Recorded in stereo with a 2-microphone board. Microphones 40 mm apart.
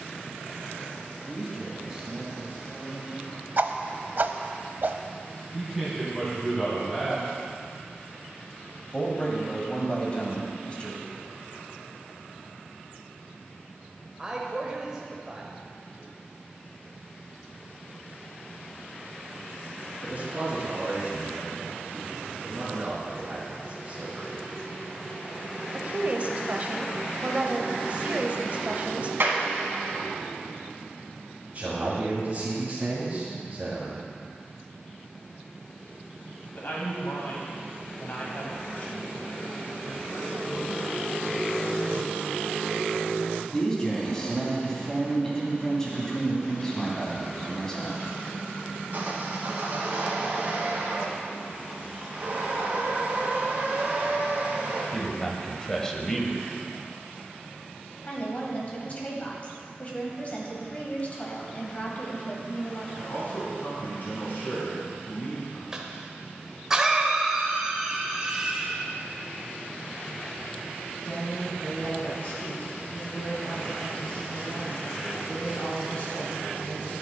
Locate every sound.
1.2 s a man speaking: 5° right (ahead or behind), 2.5 m; by 3.5 s 20° right (ahead or behind), 4 m
3.6 s a whoosh: 50° right (ahead or behind), 0.5 m
5.5 s a man speaking: 20° left (ahead or behind), 2 m
8.9 s a man speaking: 30° left (ahead or behind), 1.5 m
14.2 s a man speaking: 15° right (ahead or behind), 1.1 m
20.0 s a man speaking: 35° right (ahead or behind), 3 m
25.7 s a woman speaking: 35° right (ahead or behind), 1.0 m
29.2 s a clap: 65° right (ahead or behind), 2.5 m
31.5 s a man speaking: 30° right (ahead or behind), 2 m
36.5 s a woman speaking: 50° left (ahead or behind), 2.5 m
43.5 s a man speaking: 15° left (ahead or behind), 3 m
48.9 s sawing: 50° right (ahead or behind), 2.5 m
54.9 s a man speaking: 15° left (ahead or behind), 1.2 m
58.0 s a woman speaking: 35° left (ahead or behind), 2.0 m
63.0 s a man speaking: 55° left (ahead or behind), 3 m
65.7 s a cough: 15° right (ahead or behind), 0.9 m
71.0 s a woman speaking: 60° left (ahead or behind), 4 m